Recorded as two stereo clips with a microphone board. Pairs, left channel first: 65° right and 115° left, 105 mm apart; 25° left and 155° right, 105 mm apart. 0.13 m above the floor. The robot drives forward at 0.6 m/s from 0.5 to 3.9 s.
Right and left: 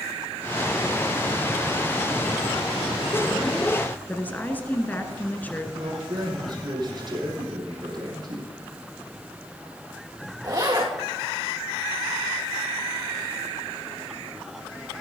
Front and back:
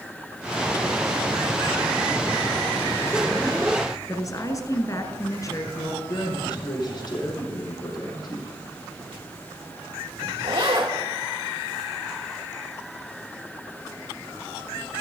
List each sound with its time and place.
4.1 s a woman speaking: 5° right, 1.3 m
5.8 s a man speaking: 70° left, 5 m
10.4 s a zipper: 165° left, 3.5 m